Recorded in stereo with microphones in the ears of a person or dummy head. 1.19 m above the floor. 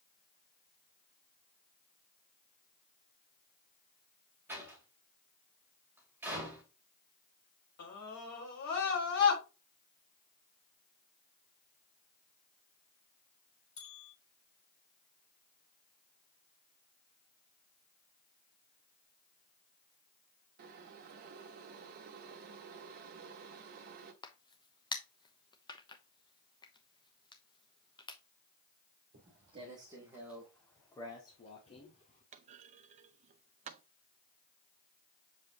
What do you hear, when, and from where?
4.5 s a door slam: 10° right (ahead or behind), 3 m
7.8 s a scream: 60° left (ahead or behind), 4 m
13.8 s a bell: 40° left (ahead or behind), 5.5 m
20.6 s boiling: 50° right (ahead or behind), 1.0 m
24.2 s a crack: 25° left (ahead or behind), 1.1 m
29.1 s footsteps: 35° right (ahead or behind), 2 m; by 32.2 s 40° left (ahead or behind), 3 m
32.3 s a clunk: 35° right (ahead or behind), 0.5 m